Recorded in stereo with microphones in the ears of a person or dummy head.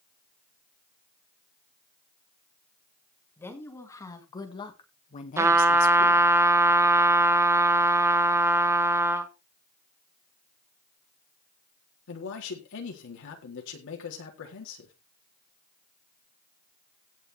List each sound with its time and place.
3.4 s a woman speaking: 10° left (ahead or behind), 3 m; by 6.3 s 70° left (ahead or behind), 1.6 m
5.4 s a trumpet: 10° right (ahead or behind), 1.4 m
12.1 s a man speaking: 70° left (ahead or behind), 3.5 m